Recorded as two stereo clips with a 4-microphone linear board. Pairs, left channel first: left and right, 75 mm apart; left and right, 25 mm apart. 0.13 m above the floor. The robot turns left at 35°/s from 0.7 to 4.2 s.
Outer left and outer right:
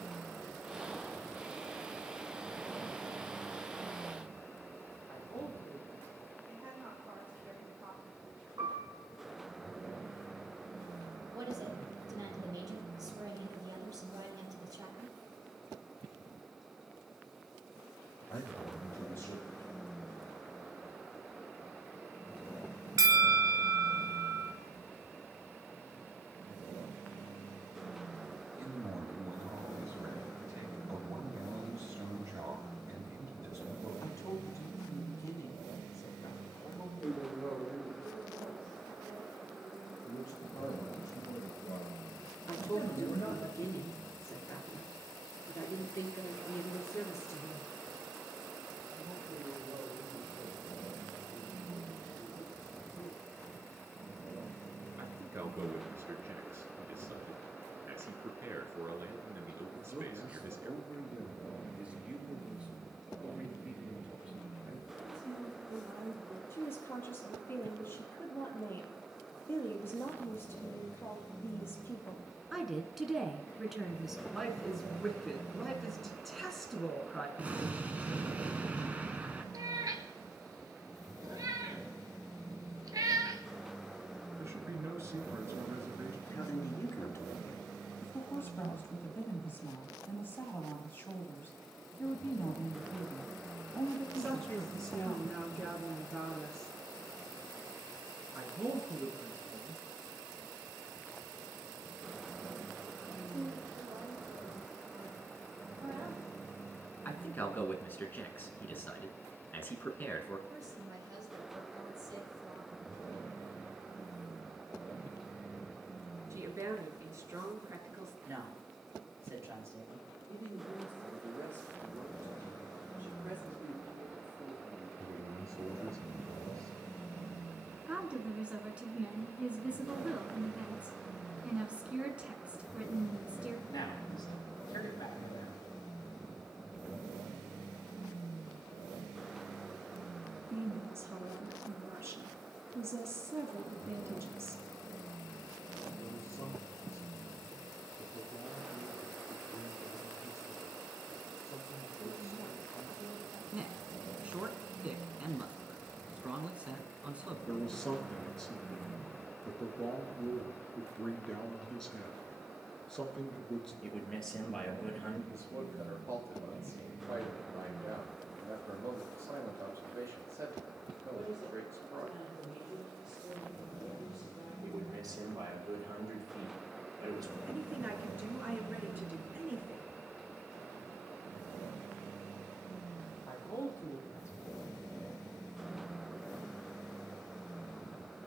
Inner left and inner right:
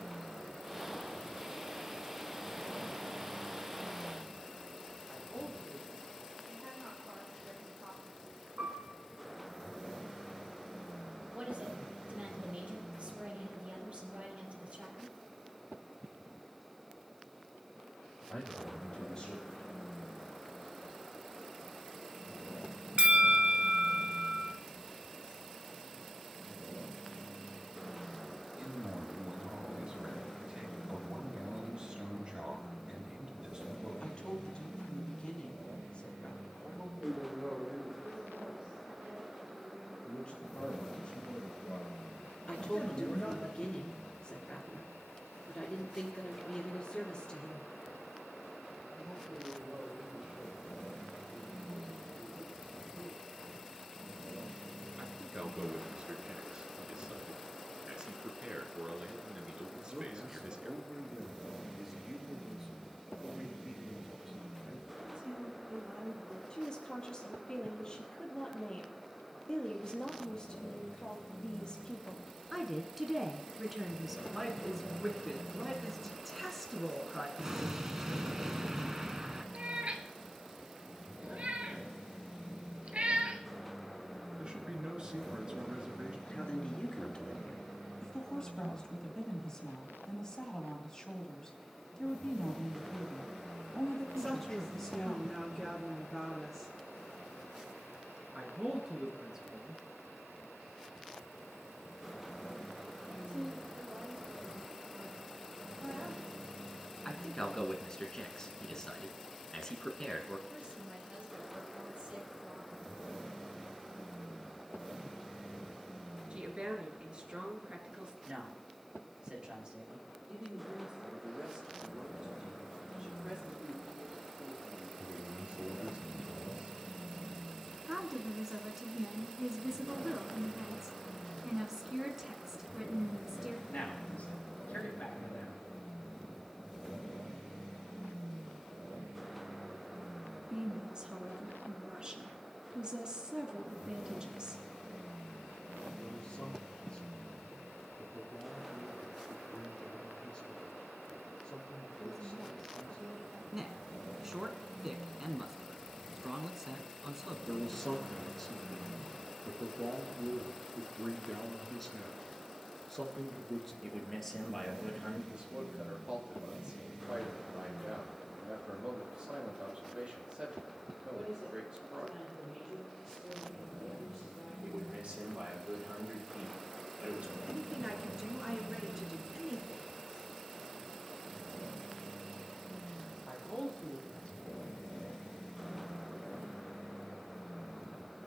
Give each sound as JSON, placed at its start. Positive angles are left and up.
{"t": 5.1, "sound": "a man speaking", "side_deg": 30, "distance_m": 4.5}
{"t": 6.5, "sound": "a woman speaking", "side_deg": -25, "distance_m": 5.5}
{"t": 8.6, "sound": "a piano", "side_deg": -60, "distance_m": 6.5}
{"t": 11.3, "sound": "a woman speaking", "side_deg": -60, "distance_m": 4.0}
{"t": 18.3, "sound": "a man speaking", "side_deg": 35, "distance_m": 4.0}
{"t": 23.0, "sound": "a bell", "side_deg": -50, "distance_m": 0.8}
{"t": 28.6, "sound": "a man speaking", "side_deg": -45, "distance_m": 4.0}
{"t": 34.0, "sound": "a woman speaking", "side_deg": 40, "distance_m": 4.0}
{"t": 36.6, "sound": "a man speaking", "side_deg": 0, "distance_m": 5.5}
{"t": 38.0, "sound": "a woman speaking", "side_deg": -30, "distance_m": 6.5}
{"t": 40.0, "sound": "a man speaking", "side_deg": 50, "distance_m": 2.5}
{"t": 42.5, "sound": "a woman speaking", "side_deg": 40, "distance_m": 2.0}
{"t": 48.9, "sound": "a man speaking", "side_deg": -60, "distance_m": 5.5}
{"t": 55.0, "sound": "a man speaking", "side_deg": -35, "distance_m": 1.5}
{"t": 59.7, "sound": "a man speaking", "side_deg": -15, "distance_m": 2.5}
{"t": 64.9, "sound": "a woman speaking", "side_deg": -55, "distance_m": 4.0}
{"t": 66.5, "sound": "a woman speaking", "side_deg": 35, "distance_m": 3.0}
{"t": 72.5, "sound": "a woman speaking", "side_deg": -5, "distance_m": 1.2}
{"t": 74.3, "sound": "a woman speaking", "side_deg": 5, "distance_m": 1.2}
{"t": 77.4, "sound": "an explosion", "side_deg": -20, "distance_m": 1.1}
{"t": 79.5, "sound": "a cat meowing", "side_deg": -55, "distance_m": 1.1}
{"t": 84.4, "sound": "a man speaking", "side_deg": -40, "distance_m": 1.8}
{"t": 86.3, "sound": "a man speaking", "side_deg": 40, "distance_m": 2.5}
{"t": 88.0, "sound": "a woman speaking", "side_deg": 30, "distance_m": 2.5}
{"t": 94.2, "sound": "a woman speaking", "side_deg": 0, "distance_m": 1.7}
{"t": 98.3, "sound": "a man speaking", "side_deg": -30, "distance_m": 1.6}
{"t": 103.0, "sound": "a woman speaking", "side_deg": -45, "distance_m": 5.5}
{"t": 107.0, "sound": "a man speaking", "side_deg": 25, "distance_m": 1.4}
{"t": 110.5, "sound": "a woman speaking", "side_deg": -60, "distance_m": 4.0}
{"t": 116.3, "sound": "a woman speaking", "side_deg": -45, "distance_m": 2.0}
{"t": 118.2, "sound": "a man speaking", "side_deg": -40, "distance_m": 3.0}
{"t": 120.3, "sound": "a woman speaking", "side_deg": -35, "distance_m": 4.0}
{"t": 125.0, "sound": "a man speaking", "side_deg": -55, "distance_m": 3.0}
{"t": 127.9, "sound": "a woman speaking", "side_deg": -15, "distance_m": 1.2}
{"t": 133.7, "sound": "a man speaking", "side_deg": 75, "distance_m": 5.0}
{"t": 140.5, "sound": "a woman speaking", "side_deg": -40, "distance_m": 1.9}
{"t": 146.0, "sound": "a man speaking", "side_deg": 45, "distance_m": 2.0}
{"t": 152.0, "sound": "a woman speaking", "side_deg": 10, "distance_m": 1.1}
{"t": 153.5, "sound": "a man speaking", "side_deg": -20, "distance_m": 1.0}
{"t": 157.5, "sound": "a man speaking", "side_deg": 10, "distance_m": 2.0}
{"t": 163.8, "sound": "a man speaking", "side_deg": 10, "distance_m": 2.5}
{"t": 165.3, "sound": "a man speaking", "side_deg": -45, "distance_m": 3.0}
{"t": 171.1, "sound": "a woman speaking", "side_deg": -10, "distance_m": 4.5}
{"t": 174.6, "sound": "a man speaking", "side_deg": -60, "distance_m": 4.5}
{"t": 177.5, "sound": "a woman speaking", "side_deg": -25, "distance_m": 2.0}
{"t": 183.3, "sound": "a man speaking", "side_deg": 40, "distance_m": 4.0}